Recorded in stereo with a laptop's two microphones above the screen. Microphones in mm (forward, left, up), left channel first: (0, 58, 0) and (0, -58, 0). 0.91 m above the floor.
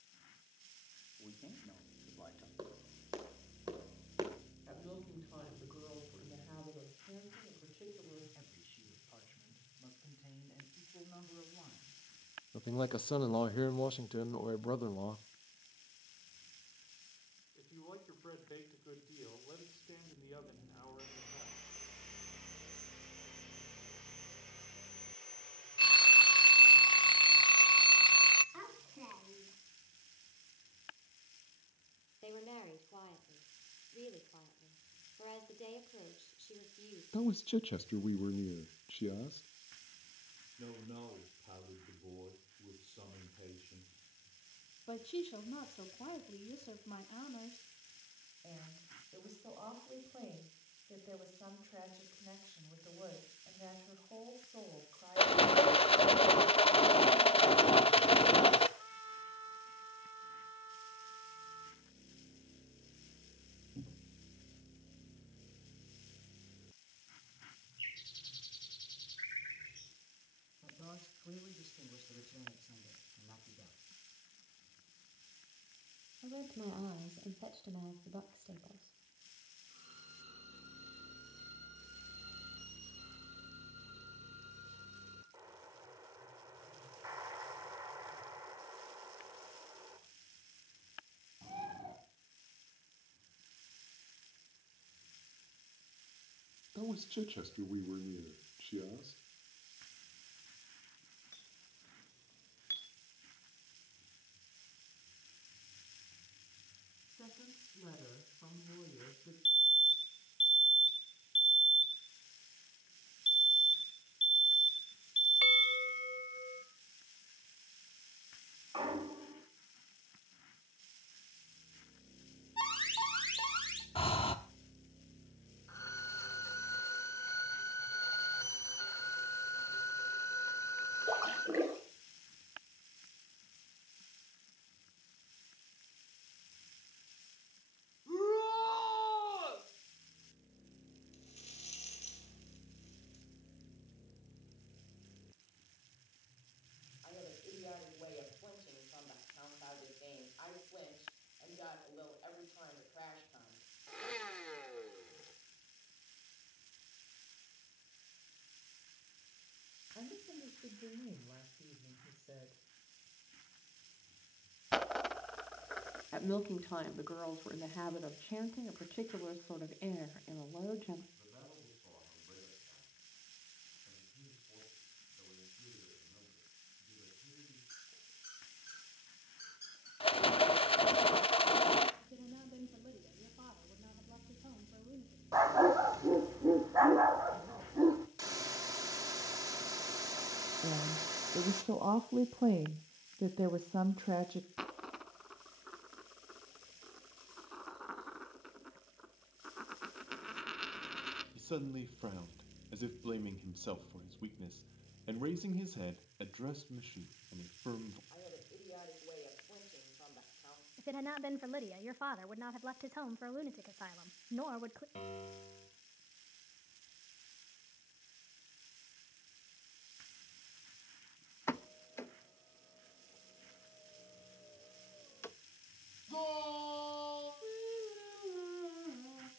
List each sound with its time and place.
1.2 s a man speaking: 25° left (ahead or behind), 2 m; by 2.5 s 15° left (ahead or behind), 3 m
2.6 s a clap: 35° right (ahead or behind), 3 m
4.7 s a woman speaking: 5° right (ahead or behind), 4.5 m
8.3 s a man speaking: 15° left (ahead or behind), 6 m
12.5 s a man speaking: 45° left (ahead or behind), 0.5 m
17.6 s a man speaking: 40° left (ahead or behind), 2.5 m
21.0 s sawing: 5° left (ahead or behind), 4.5 m
25.8 s a phone ringing: 40° left (ahead or behind), 0.5 m
28.5 s a child speaking: 10° right (ahead or behind), 6.5 m
32.2 s a woman speaking: 60° left (ahead or behind), 2.5 m
37.1 s a man speaking: 60° left (ahead or behind), 0.7 m
40.6 s a man speaking: 65° right (ahead or behind), 3.5 m
44.9 s a woman speaking: 60° left (ahead or behind), 2.5 m
48.4 s a woman speaking: 30° right (ahead or behind), 5 m
55.2 s a rattle: 55° left (ahead or behind), 0.8 m
58.8 s a trumpet: 15° right (ahead or behind), 9.5 m
63.8 s a cupboard door: 60° right (ahead or behind), 1.4 m
67.8 s a bird: 40° left (ahead or behind), 9 m
70.6 s a man speaking: centre (ahead or behind), 9.5 m
76.2 s a woman speaking: 50° right (ahead or behind), 3.5 m
79.7 s a violin: 65° right (ahead or behind), 4.5 m
85.3 s an explosion: 30° right (ahead or behind), 1.7 m
91.4 s a bird: 45° right (ahead or behind), 3 m
96.8 s a man speaking: 55° right (ahead or behind), 2.5 m
101.3 s a clink: 25° left (ahead or behind), 3.5 m
107.1 s a woman speaking: 25° left (ahead or behind), 9 m
109.5 s a fire alarm: 50° left (ahead or behind), 5 m
115.4 s a bell: 75° left (ahead or behind), 1.2 m
118.7 s a clunk: 45° right (ahead or behind), 2 m
122.6 s an alarm: 45° left (ahead or behind), 3.5 m
124.0 s breathing: 55° left (ahead or behind), 1.3 m
125.7 s a violin: 25° left (ahead or behind), 1.5 m
131.1 s a splash: 25° right (ahead or behind), 5.5 m
138.1 s a shout: 35° left (ahead or behind), 3 m
141.1 s a rattle: 70° left (ahead or behind), 3 m
147.0 s a woman speaking: 45° left (ahead or behind), 6.5 m
153.9 s a blender: 10° left (ahead or behind), 1.4 m
159.9 s a woman speaking: 25° right (ahead or behind), 3.5 m
164.7 s a dropped coin: centre (ahead or behind), 0.8 m
166.1 s a woman speaking: 15° left (ahead or behind), 2.5 m
171.2 s a man speaking: 20° right (ahead or behind), 9 m
177.7 s a squeak: 25° right (ahead or behind), 9 m
180.0 s a rattle: 50° left (ahead or behind), 0.6 m
182.0 s a woman speaking: 55° right (ahead or behind), 1.5 m
185.3 s a dog barking: 30° right (ahead or behind), 0.8 m
188.2 s a hiss: 30° right (ahead or behind), 1.4 m
190.6 s a woman speaking: 45° right (ahead or behind), 1.0 m
194.6 s a dropped coin: 5° right (ahead or behind), 1.3 m
201.3 s a man speaking: 50° right (ahead or behind), 1.6 m
208.1 s a woman speaking: 45° left (ahead or behind), 3.5 m
210.8 s a woman speaking: 20° right (ahead or behind), 0.7 m
214.9 s a piano: 75° left (ahead or behind), 2.5 m
221.5 s a pop: 20° left (ahead or behind), 0.8 m
226.1 s a shout: 50° left (ahead or behind), 6 m
227.4 s singing: 20° right (ahead or behind), 5 m